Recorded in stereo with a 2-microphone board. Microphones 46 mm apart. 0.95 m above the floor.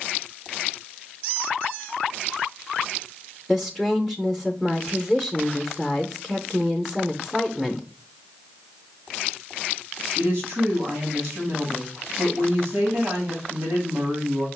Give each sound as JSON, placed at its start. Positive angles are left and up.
{"t": 3.5, "sound": "a woman speaking", "side_deg": -5, "distance_m": 0.6}
{"t": 10.2, "sound": "a woman speaking", "side_deg": -50, "distance_m": 2.0}